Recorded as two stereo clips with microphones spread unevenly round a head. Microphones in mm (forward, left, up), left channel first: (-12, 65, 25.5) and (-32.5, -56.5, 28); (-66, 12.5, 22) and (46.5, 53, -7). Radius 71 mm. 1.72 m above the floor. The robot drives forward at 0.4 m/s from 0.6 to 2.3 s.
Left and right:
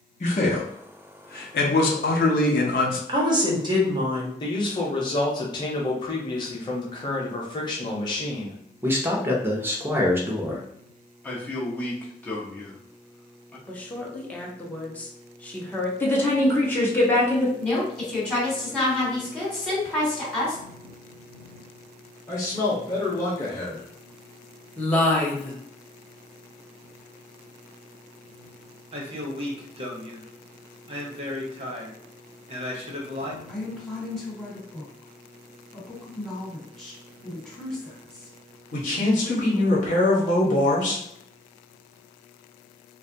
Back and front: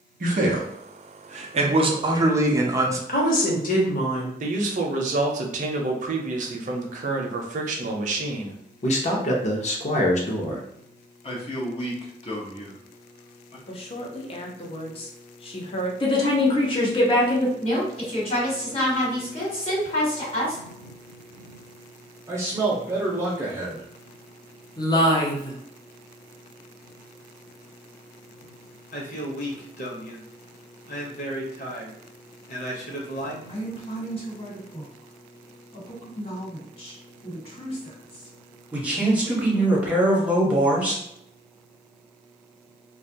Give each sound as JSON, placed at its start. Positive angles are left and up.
{"t": 0.2, "sound": "a man speaking", "azimuth_deg": 35, "distance_m": 0.9}
{"t": 3.1, "sound": "a woman speaking", "azimuth_deg": -155, "distance_m": 0.8}
{"t": 4.4, "sound": "a man speaking", "azimuth_deg": 30, "distance_m": 0.5}
{"t": 8.8, "sound": "a man speaking", "azimuth_deg": -170, "distance_m": 0.6}
{"t": 11.2, "sound": "a man speaking", "azimuth_deg": 160, "distance_m": 1.0}
{"t": 13.7, "sound": "a woman speaking", "azimuth_deg": 160, "distance_m": 0.7}
{"t": 16.0, "sound": "a woman speaking", "azimuth_deg": 155, "distance_m": 1.0}
{"t": 17.6, "sound": "a woman speaking", "azimuth_deg": 170, "distance_m": 1.8}
{"t": 22.3, "sound": "a man speaking", "azimuth_deg": 90, "distance_m": 0.6}
{"t": 24.8, "sound": "a woman speaking", "azimuth_deg": 160, "distance_m": 0.7}
{"t": 28.9, "sound": "a man speaking", "azimuth_deg": -140, "distance_m": 0.7}
{"t": 33.5, "sound": "a woman speaking", "azimuth_deg": 170, "distance_m": 1.9}
{"t": 38.7, "sound": "a man speaking", "azimuth_deg": 105, "distance_m": 1.2}